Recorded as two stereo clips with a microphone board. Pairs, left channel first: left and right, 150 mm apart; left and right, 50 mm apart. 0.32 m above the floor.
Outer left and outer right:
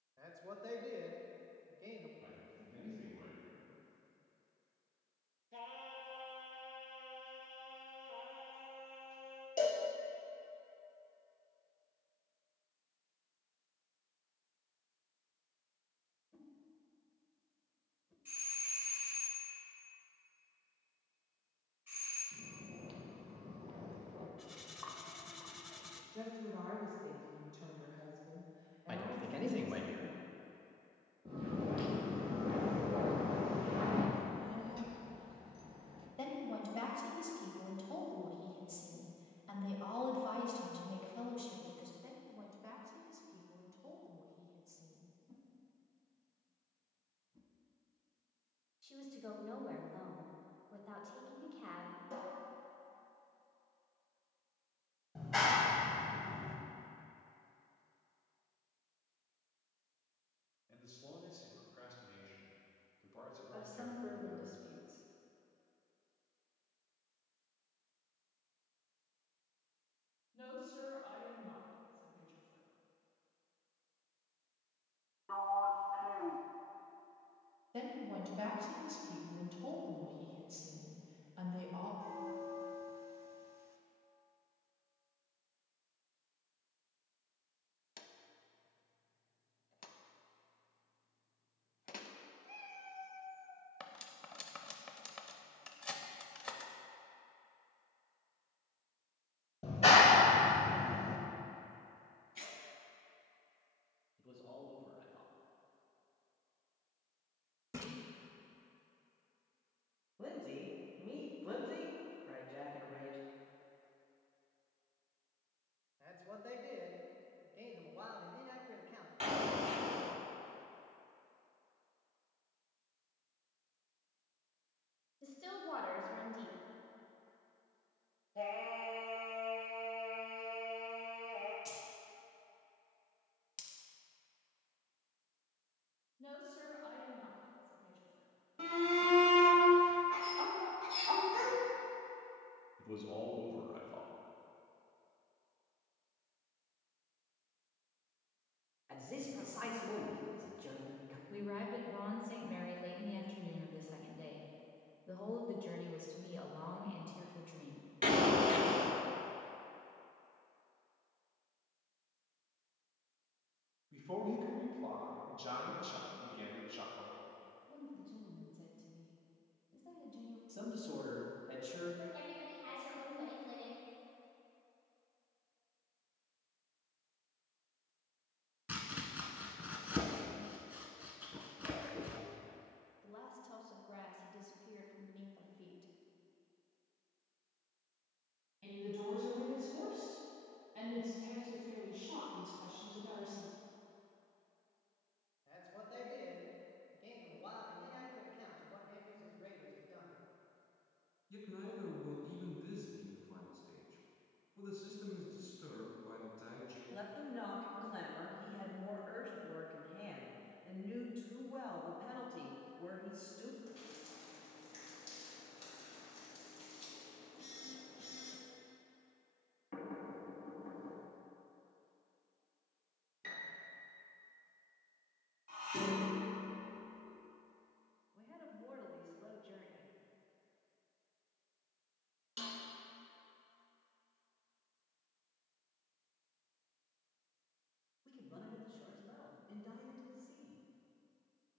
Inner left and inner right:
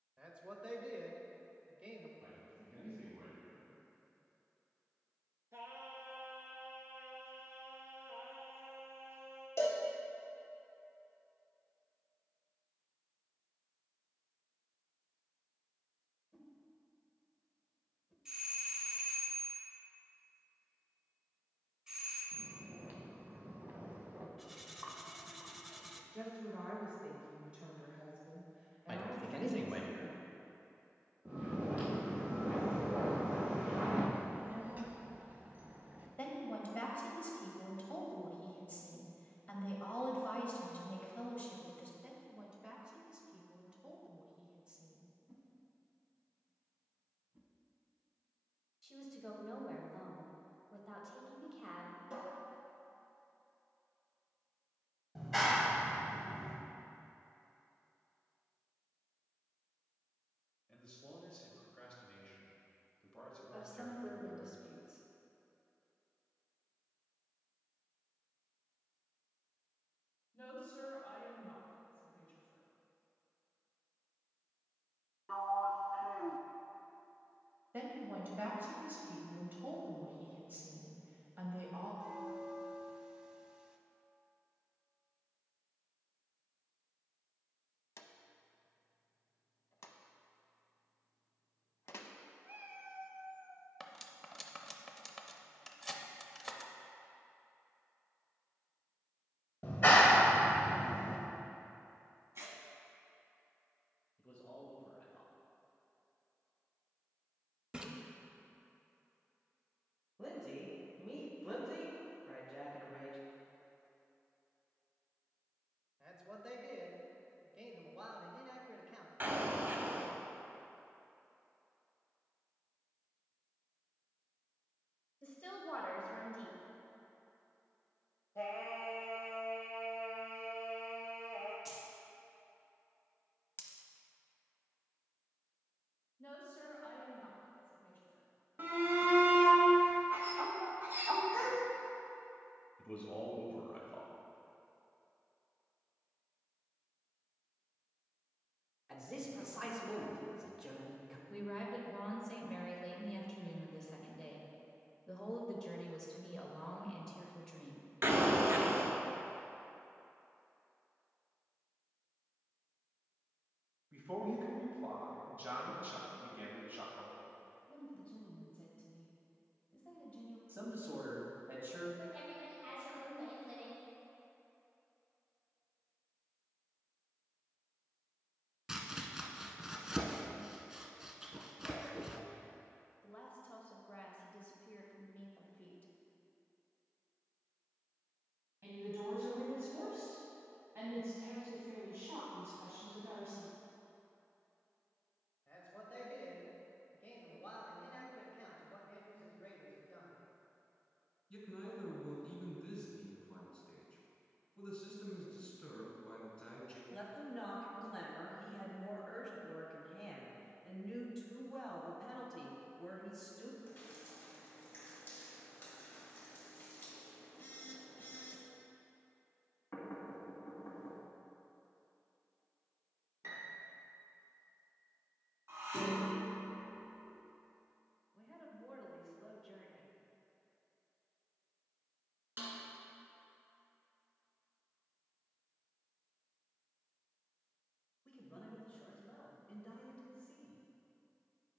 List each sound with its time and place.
0.2 s a man speaking: 25° right (ahead or behind), 0.9 m
2.2 s a man speaking: 50° right (ahead or behind), 1.9 m
5.5 s singing: 65° right (ahead or behind), 1.1 m
9.6 s a cowbell: 65° left (ahead or behind), 1.6 m
16.3 s a whoosh: centre (ahead or behind), 1.1 m
18.2 s a doorbell: 10° right (ahead or behind), 2.0 m
22.3 s snoring: 45° right (ahead or behind), 0.9 m
24.4 s cutlery clinking: centre (ahead or behind), 0.6 m
26.1 s a woman speaking: 25° right (ahead or behind), 1.3 m
28.9 s a man speaking: 5° right (ahead or behind), 0.9 m
31.2 s snoring: 30° right (ahead or behind), 2.5 m
34.1 s a child speaking: 40° right (ahead or behind), 1.3 m
36.2 s a woman speaking: 35° left (ahead or behind), 1.3 m
42.0 s a woman speaking: 20° right (ahead or behind), 1.1 m
45.3 s a whoosh: 25° right (ahead or behind), 1.0 m
48.8 s a woman speaking: centre (ahead or behind), 1.4 m
52.1 s a cupboard door: 20° right (ahead or behind), 2 m
55.1 s a clap: centre (ahead or behind), 1.2 m
60.7 s a man speaking: 20° left (ahead or behind), 1.6 m
63.5 s a woman speaking: 15° right (ahead or behind), 1.1 m
70.3 s a woman speaking: 40° left (ahead or behind), 1.9 m
75.3 s a sliding door: 15° left (ahead or behind), 0.6 m
77.7 s a woman speaking: 40° right (ahead or behind), 1.4 m
82.0 s a bell: 20° right (ahead or behind), 0.6 m
88.0 s a drawer: 70° left (ahead or behind), 0.6 m
92.4 s a cat meowing: 45° right (ahead or behind), 0.7 m
93.8 s cutlery clinking: 5° left (ahead or behind), 0.6 m
99.6 s a clap: 45° left (ahead or behind), 0.9 m
102.3 s tearing paper: 75° right (ahead or behind), 1.0 m
104.2 s a man speaking: 40° left (ahead or behind), 1.0 m
107.7 s a splash: 20° right (ahead or behind), 0.7 m
110.2 s a man speaking: 10° right (ahead or behind), 1.4 m
116.0 s a man speaking: 15° right (ahead or behind), 0.9 m
119.2 s an explosion: 45° right (ahead or behind), 0.8 m
125.2 s a woman speaking: 35° left (ahead or behind), 1.3 m
128.3 s singing: 70° left (ahead or behind), 2.5 m
131.7 s keys jangling: centre (ahead or behind), 1.6 m
133.6 s a dropped coin: 60° left (ahead or behind), 0.7 m
136.2 s a woman speaking: 45° left (ahead or behind), 2.0 m
138.6 s a shout: 45° right (ahead or behind), 1.5 m
141.3 s a gasp: 45° left (ahead or behind), 2.5 m
142.8 s a man speaking: 30° left (ahead or behind), 1.1 m
148.9 s a man speaking: 10° right (ahead or behind), 1.1 m
151.3 s a woman speaking: 10° left (ahead or behind), 0.8 m
158.0 s an explosion: 60° right (ahead or behind), 0.8 m
163.9 s a man speaking: 40° right (ahead or behind), 1.4 m
167.7 s a woman speaking: 35° left (ahead or behind), 1.8 m
170.5 s a man speaking: 50° right (ahead or behind), 1.6 m
172.0 s a woman speaking: 30° right (ahead or behind), 1.4 m
178.7 s chopping: 10° right (ahead or behind), 0.7 m
183.0 s a woman speaking: 35° left (ahead or behind), 1.1 m
188.6 s a woman speaking: 60° right (ahead or behind), 2 m
195.5 s a man speaking: 40° left (ahead or behind), 1.6 m
201.3 s a man speaking: 25° left (ahead or behind), 1.8 m
206.9 s a woman speaking: 10° left (ahead or behind), 1.8 m
213.7 s dripping: 45° left (ahead or behind), 1.5 m
217.4 s a phone buzzing: 45° left (ahead or behind), 0.7 m
219.7 s knocking: 65° left (ahead or behind), 1.9 m
223.2 s a piano: 90° right, 1.4 m
225.5 s dishes clattering: 60° right (ahead or behind), 2.5 m
228.1 s a woman speaking: 5° left (ahead or behind), 1.4 m
232.4 s a snare drum: 45° right (ahead or behind), 2 m
238.1 s a man speaking: 30° left (ahead or behind), 1.5 m